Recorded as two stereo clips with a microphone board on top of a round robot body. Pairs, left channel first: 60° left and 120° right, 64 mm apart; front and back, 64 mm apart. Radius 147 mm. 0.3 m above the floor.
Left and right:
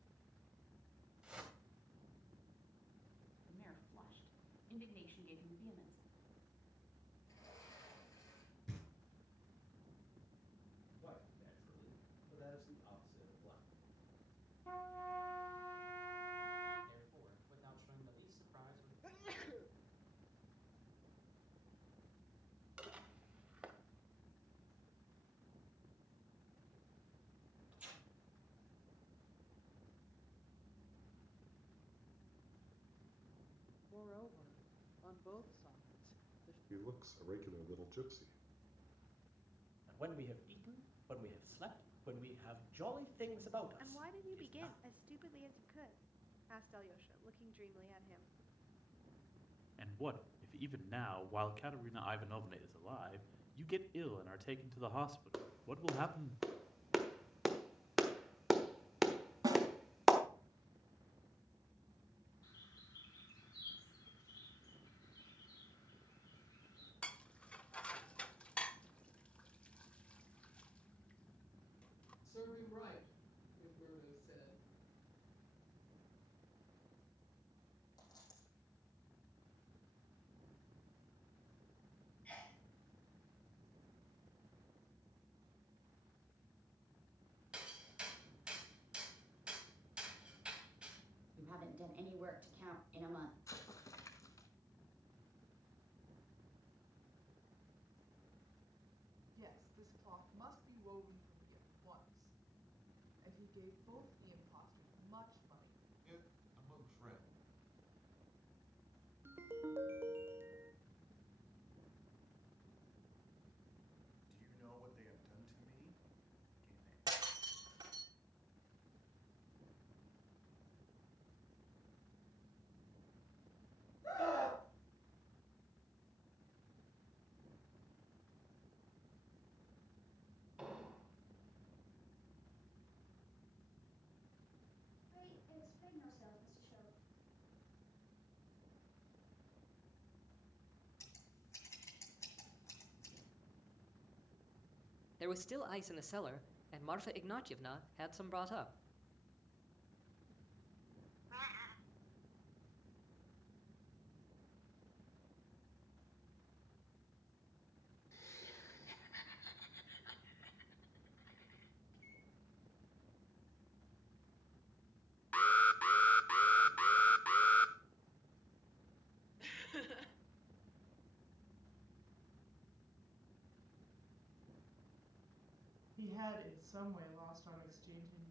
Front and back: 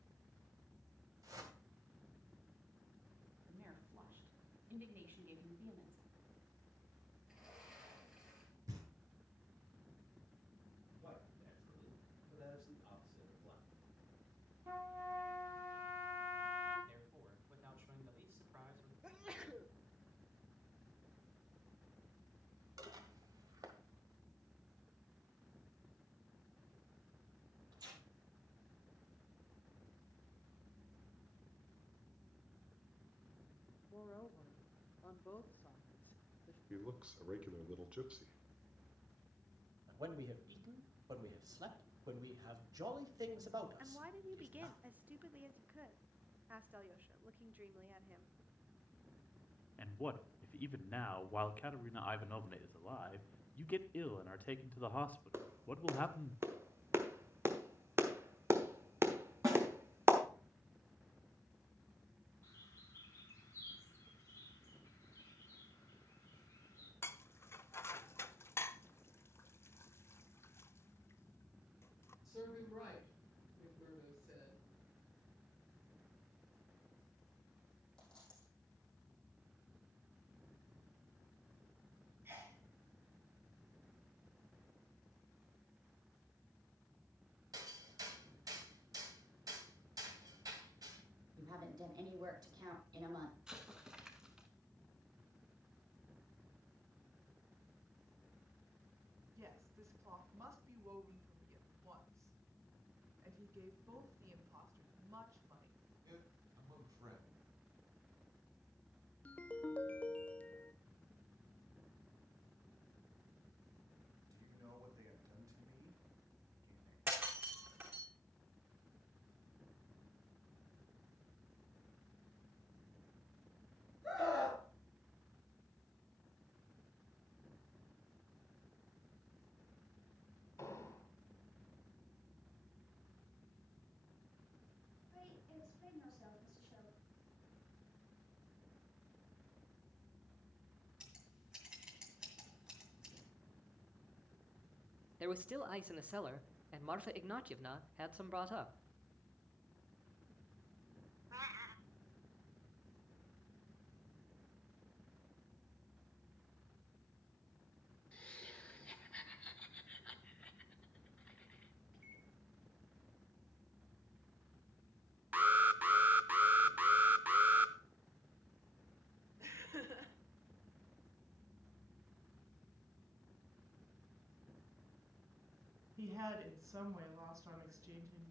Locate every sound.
1.2 s a whoosh: 165° left, 3 m
3.5 s a woman speaking: 120° left, 2.5 m
7.3 s a sliding door: 100° left, 3.5 m
8.7 s knocking: 145° left, 7 m
11.0 s a man speaking: 100° left, 7.5 m
14.7 s a trumpet: 120° left, 2.5 m
16.9 s a man speaking: 125° right, 3.5 m
19.0 s a sneeze: 120° left, 1.3 m
22.8 s dishes clattering: 170° left, 1.6 m
27.7 s tearing paper: 165° left, 6.5 m
33.9 s a woman speaking: 10° left, 0.9 m
36.7 s a man speaking: 110° right, 1.2 m
39.9 s a man speaking: 175° right, 1.9 m
43.8 s a woman speaking: 155° right, 1.0 m
49.8 s a man speaking: 35° right, 1.0 m
55.3 s a clap: 150° left, 1.6 m
59.4 s a snare drum: 140° right, 3 m
62.4 s a bird: 55° left, 4.5 m
67.0 s dishes clattering: straight ahead, 0.7 m
72.2 s a woman speaking: 95° left, 4 m
78.0 s a dropped coin: 80° left, 6 m
82.2 s a sneeze: 125° left, 2.5 m
87.5 s hammering: 165° left, 2.5 m
91.4 s a woman speaking: 175° left, 4.5 m
93.5 s an explosion: 100° left, 0.9 m
99.4 s a woman speaking: 140° right, 3 m
106.0 s a man speaking: 160° left, 4.5 m
109.2 s a ringtone: 70° right, 0.7 m
114.3 s a man speaking: 155° left, 3 m
117.1 s breaking glass: 125° right, 3.5 m
124.0 s a scream: 95° left, 5.5 m
130.6 s an explosion: 40° right, 1.7 m
135.1 s a woman speaking: 100° left, 6 m
141.0 s scissors: 100° left, 2 m
145.2 s a man speaking: 150° left, 0.9 m
151.3 s a cat meowing: 150° right, 0.8 m
158.1 s laughter: 65° left, 1.5 m
161.9 s a microwave: 100° left, 7.5 m
165.3 s an alarm: 120° left, 0.8 m
169.4 s laughter: 150° left, 1.5 m
176.0 s a woman speaking: 145° right, 3 m